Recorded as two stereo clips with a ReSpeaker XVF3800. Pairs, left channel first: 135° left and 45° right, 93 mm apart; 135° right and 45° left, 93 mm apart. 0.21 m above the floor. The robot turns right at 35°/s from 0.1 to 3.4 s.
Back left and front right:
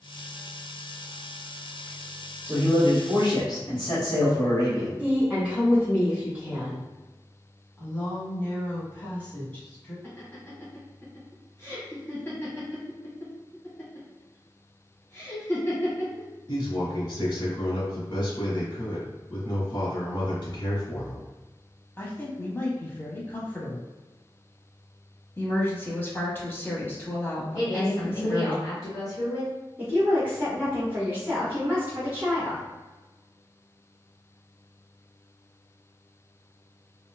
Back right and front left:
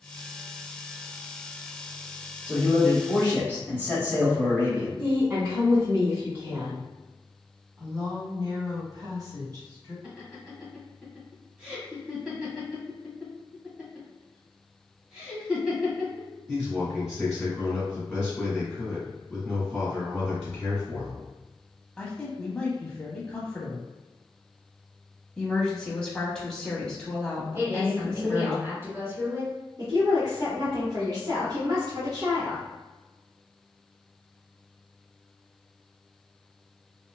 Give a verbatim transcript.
So he loaded four ships and set sail for Arabia. He and come with me if you can. A long, narrow passage stripped. These walking sticks had grown up the best way they could, with no father or mother to care for them. I think we might be fairly comfortable. The emergency was far too serious to allow of it any is something we all have to go through with. If you will accept nothing for yourself, you must for the child.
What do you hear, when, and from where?
2.5 s a man speaking: 75° left, 1.5 m; by 4.9 s 105° left, 1.5 m
5.0 s a woman speaking: 25° left, 1.8 m
7.8 s a woman speaking: 70° left, 1.9 m
10.0 s laughter: 115° left, 1.7 m
16.5 s a man speaking: 145° left, 1.5 m
22.0 s a man speaking: 165° left, 1.0 m
25.4 s a woman speaking: 155° left, 1.1 m
27.5 s a woman speaking: 95° left, 1.8 m
29.8 s a woman speaking: 25° left, 1.6 m